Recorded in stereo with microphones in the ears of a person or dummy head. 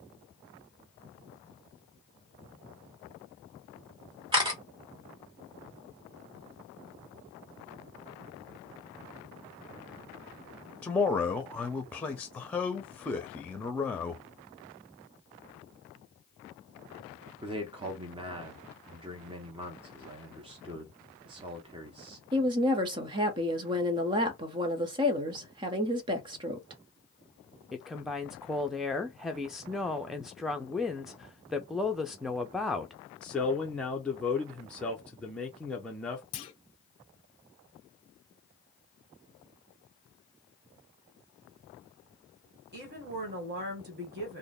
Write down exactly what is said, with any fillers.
Tomorrow I will place the whole thirty in a row. They had called me mad, and during many months, as I understood, the solitary... He was never so happy as when in the lap of one of the sailors, having his back stroked. It combines cold air, heavy snow, and strong winds that blow the snow about. Selwyn now devoted himself to the making of enough... Even were an alarm to be given,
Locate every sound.
4.3 s a camera shutter: 25° right (ahead or behind), 1.2 m
10.8 s a man speaking: 10° left (ahead or behind), 0.7 m
17.4 s a man speaking: 30° right (ahead or behind), 0.8 m
22.3 s a woman speaking: 30° right (ahead or behind), 0.8 m
27.7 s a woman speaking: 5° right (ahead or behind), 0.5 m
33.2 s a man speaking: 5° left (ahead or behind), 0.6 m
36.3 s a clunk: 30° left (ahead or behind), 0.6 m
42.7 s a woman speaking: 55° right (ahead or behind), 1.5 m